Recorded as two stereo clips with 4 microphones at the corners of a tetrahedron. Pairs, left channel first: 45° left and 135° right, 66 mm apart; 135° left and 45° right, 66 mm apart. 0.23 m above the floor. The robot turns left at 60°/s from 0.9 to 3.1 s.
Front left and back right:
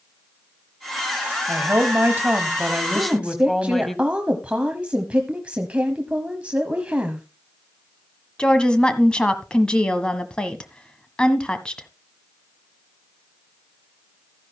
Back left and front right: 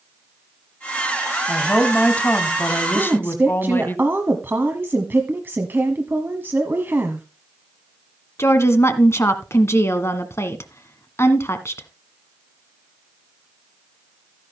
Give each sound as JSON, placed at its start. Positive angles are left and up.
{"t": 1.5, "sound": "a woman speaking", "azimuth_deg": -135, "distance_m": 1.3}
{"t": 3.0, "sound": "a woman speaking", "azimuth_deg": -65, "distance_m": 1.2}
{"t": 8.4, "sound": "a woman speaking", "azimuth_deg": 115, "distance_m": 1.5}